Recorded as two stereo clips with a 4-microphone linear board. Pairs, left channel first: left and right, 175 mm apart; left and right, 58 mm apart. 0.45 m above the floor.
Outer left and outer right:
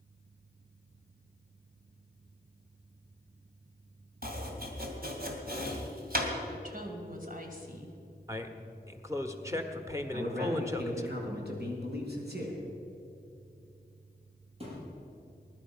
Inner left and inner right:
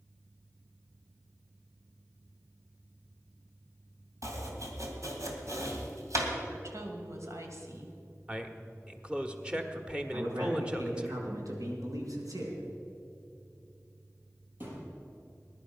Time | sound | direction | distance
4.2 | chopping | 65° right (ahead or behind) | 2.5 m
6.5 | a woman speaking | 55° right (ahead or behind) | 2.5 m
8.3 | a man speaking | 20° right (ahead or behind) | 1.3 m
10.1 | a man speaking | 80° right | 4 m
14.6 | a thud | 35° right (ahead or behind) | 6 m